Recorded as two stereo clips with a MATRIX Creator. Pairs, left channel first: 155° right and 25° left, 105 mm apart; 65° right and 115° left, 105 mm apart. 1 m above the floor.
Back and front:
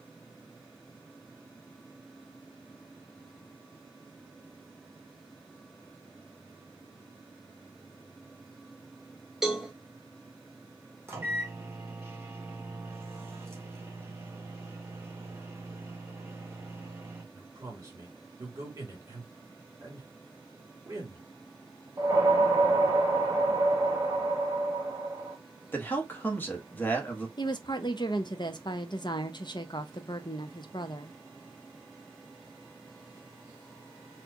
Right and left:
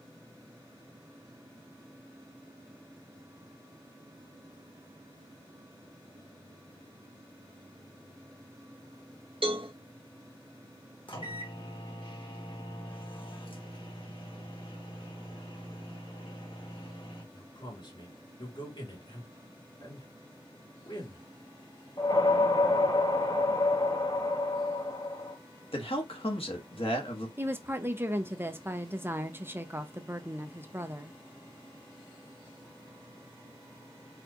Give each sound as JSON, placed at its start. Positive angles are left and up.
{"t": 9.4, "sound": "a cowbell", "azimuth_deg": 110, "distance_m": 0.9}
{"t": 11.1, "sound": "a microwave", "azimuth_deg": -40, "distance_m": 1.2}
{"t": 17.3, "sound": "a man speaking", "azimuth_deg": -35, "distance_m": 2.0}
{"t": 22.0, "sound": "a whoosh", "azimuth_deg": -30, "distance_m": 1.4}
{"t": 25.7, "sound": "a man speaking", "azimuth_deg": -85, "distance_m": 1.2}
{"t": 27.4, "sound": "a woman speaking", "azimuth_deg": 175, "distance_m": 0.6}